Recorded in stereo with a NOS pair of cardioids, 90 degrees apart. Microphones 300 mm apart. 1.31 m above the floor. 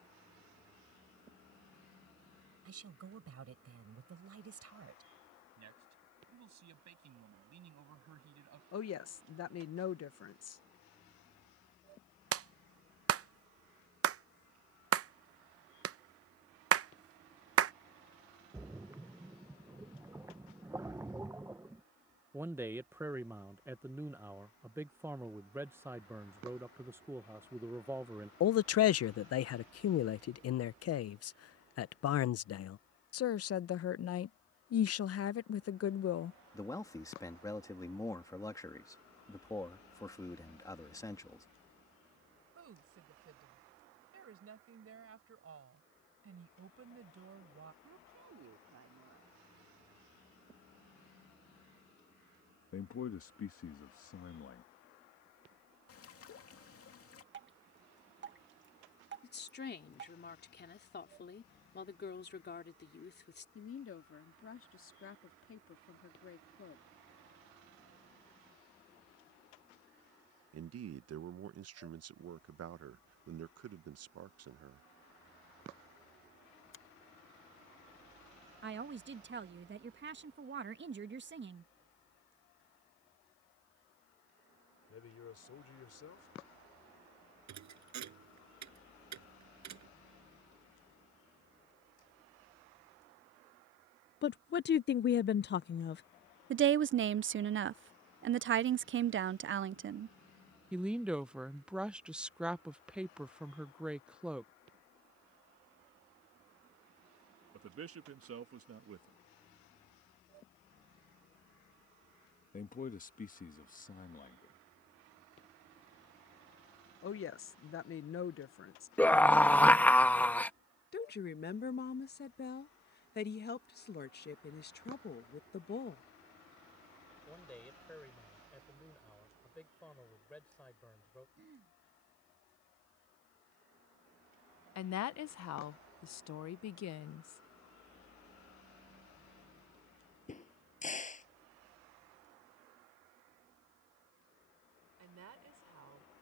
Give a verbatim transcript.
I shall go about it then with the lightest heart. Next, you will see a baking woman leaning over her heated oven. Oh yes, that made no difference. One day at Prairie Mound, at the noon hour, a big farmer with red sideburns rode up to the schoolhouse with a revolver in all the treasure that they had accumulated in their caves at Barnesdale. Sir, said the hurt knight, ye shall have it with a good will. The wealthy spent relatively more for luxuries, the poor for food and other essentials. Oh, said the fiddler, there is nothing there after all. And he opened the door wide. How can you, my lord? They employed a species of sign-language. It's strange, remarked Kenneth thoughtfully, while the girls regarded the youth with... He leaned over and brushed a scrap of paper from her gray cloak. Indeed, there were more instruments at work about her than there could have been sparks in her. I always did tell you that your passion for water injured your singing. Maybe you're a soldier yourself? But what do you think we have been talking of? The day was named soon enough, and the tidings came down to Allington. He leaned over and brushed a scrap of paper from her gray cloak. But the bishop himself was not with him. They employed a species of sign language. Oh yes, that made no difference. Don't you remember, Mama, said Belle, that he helped his lordship in his trouble with the bull? One day at Prairie Mound, at the noon hour, a big farmer with red sideburns wrote... And that is how the story begins.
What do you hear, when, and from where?
2.6 s a woman speaking: 55° right
5.6 s a man speaking: 65° right
8.7 s a woman speaking: 55° left
12.3 s a clap: 55° right
18.5 s a splash: 10° right
22.3 s a man speaking: 10° right
28.4 s a man speaking: 55° left
33.1 s a woman speaking: 55° left
36.5 s a man speaking: 10° left
42.5 s a woman speaking: 50° right
47.8 s a woman speaking: 60° right
52.7 s a man speaking: 50° left
55.9 s a bird: 50° left
57.3 s dripping: 40° right
59.2 s a woman speaking: 35° left
63.5 s a woman speaking: 45° left
70.5 s a man speaking: 55° right
76.7 s a finger snap: 40° left
78.6 s a woman speaking: 40° right
84.9 s a man speaking: 55° left
87.5 s a thud: 65° right
94.2 s a woman speaking: 35° left
96.5 s a woman speaking: 45° right
100.7 s a woman speaking: 5° right
107.5 s a man speaking: 50° right
112.5 s a man speaking: 25° left
117.0 s a woman speaking: 45° left
119.0 s a scream: 5° left
120.9 s a woman speaking: 35° left
127.3 s a man speaking: 5° left
131.4 s throat clearing: 40° right
134.8 s a woman speaking: 60° left
140.3 s a crack: 25° left
145.0 s a woman speaking: 60° right